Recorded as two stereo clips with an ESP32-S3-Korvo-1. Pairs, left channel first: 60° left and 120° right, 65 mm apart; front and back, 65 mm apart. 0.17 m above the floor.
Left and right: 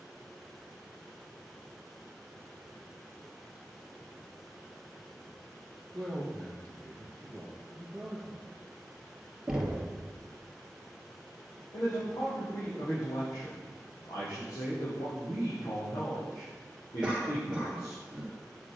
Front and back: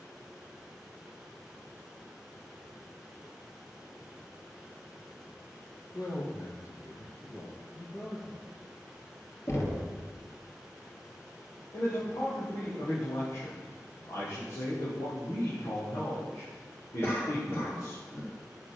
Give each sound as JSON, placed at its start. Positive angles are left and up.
{"t": 5.9, "sound": "a man speaking", "azimuth_deg": -15, "distance_m": 3.0}
{"t": 9.5, "sound": "knocking", "azimuth_deg": -40, "distance_m": 2.5}
{"t": 11.7, "sound": "a man speaking", "azimuth_deg": 40, "distance_m": 5.0}
{"t": 17.0, "sound": "a cough", "azimuth_deg": -35, "distance_m": 3.0}